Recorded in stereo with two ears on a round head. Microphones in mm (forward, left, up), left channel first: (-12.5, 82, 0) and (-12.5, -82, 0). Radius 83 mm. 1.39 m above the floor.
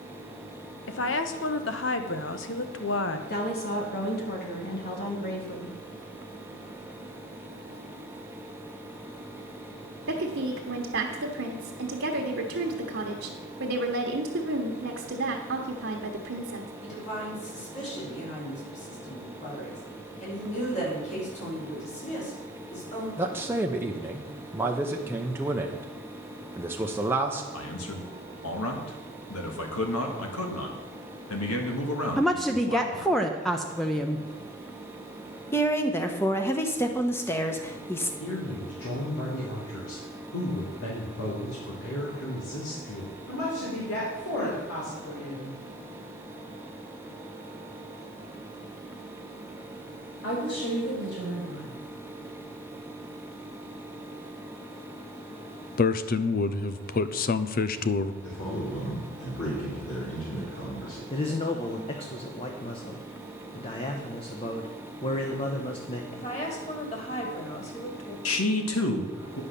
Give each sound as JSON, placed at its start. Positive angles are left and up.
{"t": 0.9, "sound": "a woman speaking", "side_deg": 65, "distance_m": 1.0}
{"t": 3.3, "sound": "a woman speaking", "side_deg": 55, "distance_m": 2.5}
{"t": 10.1, "sound": "a woman speaking", "side_deg": -60, "distance_m": 1.4}
{"t": 16.8, "sound": "a woman speaking", "side_deg": 40, "distance_m": 5.0}
{"t": 23.2, "sound": "a man speaking", "side_deg": -10, "distance_m": 0.8}
{"t": 27.5, "sound": "a man speaking", "side_deg": 85, "distance_m": 1.9}
{"t": 32.2, "sound": "a woman speaking", "side_deg": 0, "distance_m": 0.7}
{"t": 35.5, "sound": "a woman speaking", "side_deg": 15, "distance_m": 1.0}
{"t": 38.2, "sound": "a man speaking", "side_deg": 75, "distance_m": 3.0}
{"t": 43.3, "sound": "a woman speaking", "side_deg": 85, "distance_m": 3.5}
{"t": 50.2, "sound": "a woman speaking", "side_deg": 65, "distance_m": 5.0}
{"t": 55.8, "sound": "a man speaking", "side_deg": 45, "distance_m": 0.6}
{"t": 58.2, "sound": "a man speaking", "side_deg": 80, "distance_m": 3.0}
{"t": 61.1, "sound": "a man speaking", "side_deg": 30, "distance_m": 0.9}
{"t": 66.1, "sound": "a woman speaking", "side_deg": 35, "distance_m": 2.5}
{"t": 68.2, "sound": "a man speaking", "side_deg": 90, "distance_m": 1.7}